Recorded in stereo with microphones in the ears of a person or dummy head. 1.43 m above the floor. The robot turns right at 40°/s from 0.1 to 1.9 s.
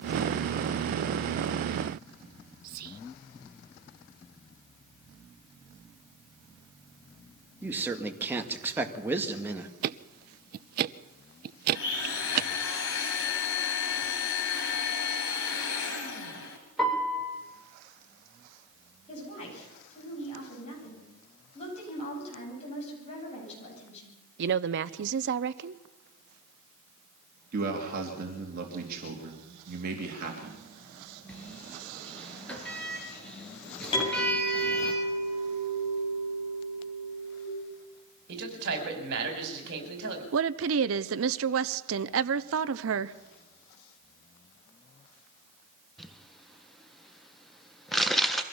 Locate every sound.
2.6 s whispering: 45° right (ahead or behind), 0.9 m
7.6 s a man speaking: 5° right (ahead or behind), 1.8 m
9.8 s ticking: 45° right (ahead or behind), 0.6 m
11.7 s a blender: 65° left (ahead or behind), 4 m
16.8 s a piano: 10° left (ahead or behind), 6 m
19.1 s a woman speaking: 40° left (ahead or behind), 9.5 m
24.4 s a woman speaking: 60° right (ahead or behind), 0.7 m
27.5 s a man speaking: 40° right (ahead or behind), 3 m
31.3 s a sliding door: 10° left (ahead or behind), 4.5 m
33.9 s a clink: 35° left (ahead or behind), 9 m
38.3 s a man speaking: 55° right (ahead or behind), 4.5 m
40.3 s a woman speaking: 60° right (ahead or behind), 0.7 m
46.0 s crumpling: 5° left (ahead or behind), 1.5 m